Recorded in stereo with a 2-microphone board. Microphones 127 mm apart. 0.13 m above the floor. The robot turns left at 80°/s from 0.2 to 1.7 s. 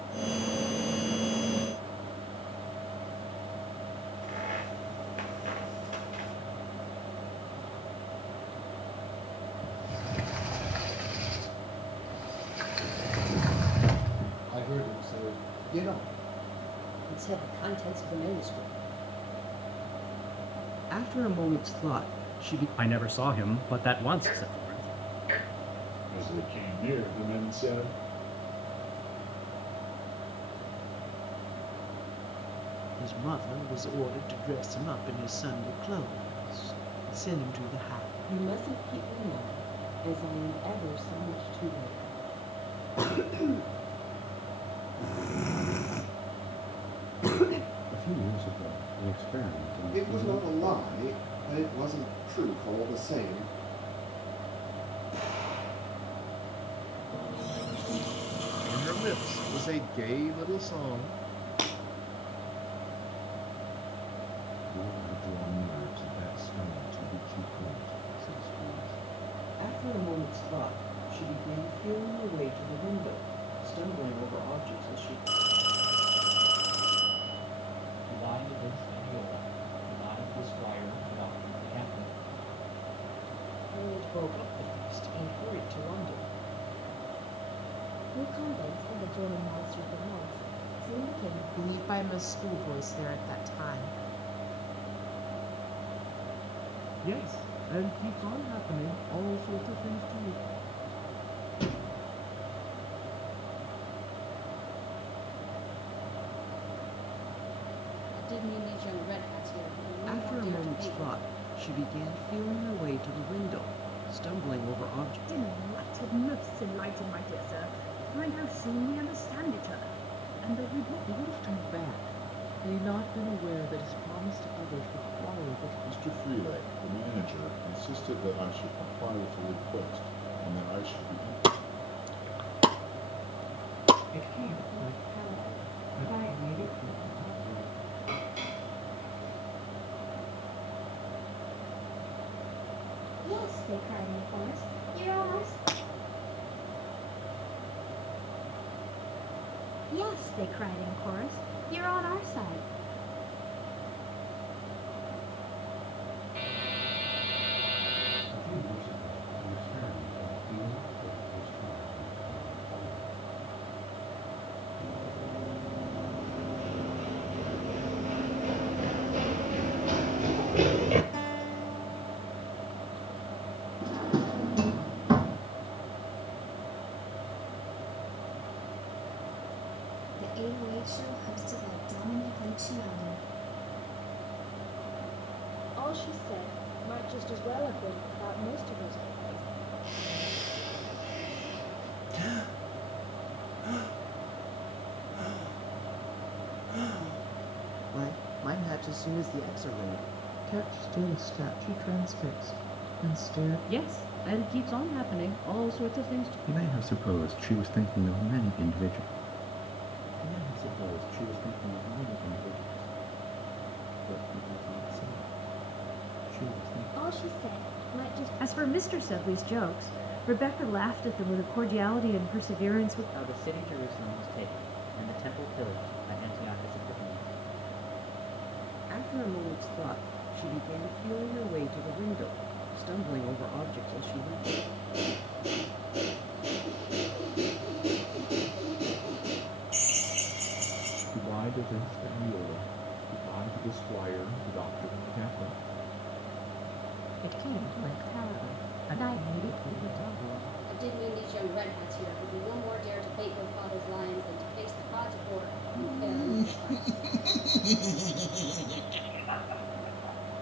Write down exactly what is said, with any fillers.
I heard him say, you know. It said the contents of the manuscript. After a moment's thought, she be- I never saw him, but that once, said Florence. As they came near, the men said, his mother was ordered to dress him up in his Sunday clothes and send him to the house. You mustn't keep me now, as I am ever so much too late. A few years ago, an experiment in It was not a lie, but it wasn't truth all the same. On her lips was a gay little song. Will I draw nearer to that stone to which you point, said Scrooge. After a moment's thought, she began feeling her way to the window, stumbling over objects as she... He dined at Hispaniola. He dined with the squire, the doctor, the captain. Harold broke up the feast and hurried to London. Your convent and the German monasteries of monks soon became believed by most schoolboys there at that time. Yes, and keeps on happening, all sorts of things too. Didn't mean these young redhats here. After a moment's thought, she began feeling her way to the window, stumbling over objects. Delighted, most delighted, my dear sir, to find how soon we understand each other, and that we both... He would have turned back had he not been aware that his promise to others required that... Mister Freeleg, the manager, insisted that I should comply with the request, and that I should be... It came with Harold, but I immediately wrote. Yes, they cried in chorus. You're almost... Yes, they cried in chorus. You're on our side. A few years ago, an experiment in healing faith was tried in Cornwall, Poland. The eight oh eight show hosted by Dominic Luciano. All she said might just as well have been about most of those other places. Why, mine hatched as soon as the eggs are laid. Ketch stood statue transfixed and stared. Yes, and keeps on happening, all sorts of things. You may have supposed she was thinking of many individuals. You may have supposed she was thinking of many individuals, but it was not so. She was thinking... All she said might just... As for Mister Sedley's jokes, Rebecca laughed at them with a cordiality and perseverance with... How the city Jerusalem was taken, and the temple pillaged by Antiochus Epiphanes. After a moment's thought, she began feeling her way to the window, stumbling over objects as she went. He dined at the Hispaniola. He dined with the squire, the doctor, and the captain. It came like Harold, and I immediately went on board. I did mean these young redhats here who do no more dare to bait your father's lions than to face the gods of war in fair and fair fight.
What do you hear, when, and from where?
4.2 s a crack: 85° right, 2.5 m
9.6 s a sliding door: 10° right (ahead or behind), 2.5 m
14.5 s a man speaking: 40° right (ahead or behind), 4.5 m
17.1 s a man speaking: 50° right (ahead or behind), 5.5 m
20.9 s a woman speaking: 5° right (ahead or behind), 1.7 m
22.8 s a man speaking: 15° left (ahead or behind), 1.1 m
24.2 s ticking: 55° right (ahead or behind), 7.5 m
26.1 s a man speaking: 65° right (ahead or behind), 9 m
33.0 s a woman speaking: centre (ahead or behind), 1.4 m
38.3 s a woman speaking: 45° right (ahead or behind), 4.5 m
43.0 s a cough: 20° left (ahead or behind), 1.4 m
47.9 s a man speaking: 35° left (ahead or behind), 2.5 m
49.9 s a man speaking: 65° right (ahead or behind), 7 m
55.1 s an explosion: 55° right (ahead or behind), 8 m
57.1 s a running tap: 50° left (ahead or behind), 3 m
58.7 s a man speaking: 5° left (ahead or behind), 1.4 m
61.6 s breaking glass: 80° right, 3.5 m
64.7 s a man speaking: 35° left (ahead or behind), 1.2 m
69.6 s a woman speaking: 50° right (ahead or behind), 7 m
75.3 s a phone ringing: 55° left (ahead or behind), 1.5 m
78.1 s a man speaking: 75° right (ahead or behind), 10 m
83.7 s a woman speaking: 45° left (ahead or behind), 3 m
88.1 s a woman speaking: 35° right (ahead or behind), 4.5 m
91.6 s a woman speaking: 25° left (ahead or behind), 1.1 m
97.0 s a woman speaking: 20° right (ahead or behind), 1.1 m
101.6 s a thud: 40° left (ahead or behind), 2 m
108.1 s a woman speaking: 40° left (ahead or behind), 3 m
110.1 s a woman speaking: centre (ahead or behind), 1.1 m
115.3 s a woman speaking: 20° right (ahead or behind), 1.3 m
121.1 s a woman speaking: 5° left (ahead or behind), 1.5 m
125.8 s a man speaking: 45° right (ahead or behind), 3.5 m
131.4 s a pop: 40° right (ahead or behind), 0.7 m
134.1 s a woman speaking: 80° right, 7 m
138.1 s dishes clattering: 75° right (ahead or behind), 5 m
143.2 s a woman speaking: 50° right (ahead or behind), 7.5 m
145.7 s breaking glass: 25° left (ahead or behind), 3 m
149.9 s a woman speaking: 10° right (ahead or behind), 1.8 m
156.3 s a buzzer: 85° right, 5 m
158.3 s a man speaking: 75° right (ahead or behind), 9.5 m
164.8 s running footsteps: 55° right (ahead or behind), 5.5 m; by 171.0 s 65° right (ahead or behind), 2 m
171.1 s a guitar: 75° right (ahead or behind), 9.5 m
173.8 s a drawer: 35° right (ahead or behind), 0.7 m
180.2 s a woman speaking: 75° right (ahead or behind), 6 m
185.8 s a woman speaking: 35° left (ahead or behind), 3.5 m
189.8 s a zipper: 75° right (ahead or behind), 7 m
192.1 s a gasp: 60° right (ahead or behind), 4.5 m
197.9 s a man speaking: 30° right (ahead or behind), 1.6 m
200.5 s a woman speaking: 30° right (ahead or behind), 1.2 m
203.7 s a woman speaking: 5° right (ahead or behind), 1.5 m
206.5 s a man speaking: 5° left (ahead or behind), 1.4 m
210.2 s a man speaking: 55° right (ahead or behind), 3 m
216.9 s a woman speaking: 35° left (ahead or behind), 1.6 m
218.4 s a woman speaking: 15° left (ahead or behind), 1.3 m
223.1 s a man speaking: 30° left (ahead or behind), 3 m
228.9 s a woman speaking: 15° right (ahead or behind), 1.8 m
234.4 s breathing: 50° right (ahead or behind), 6.5 m
239.7 s a drill: 55° right (ahead or behind), 2.5 m
241.1 s a man speaking: 25° left (ahead or behind), 1.6 m
247.2 s a woman speaking: 25° left (ahead or behind), 1.3 m
250.7 s a woman speaking: 40° right (ahead or behind), 5.5 m
255.8 s laughter: 50° left (ahead or behind), 2.5 m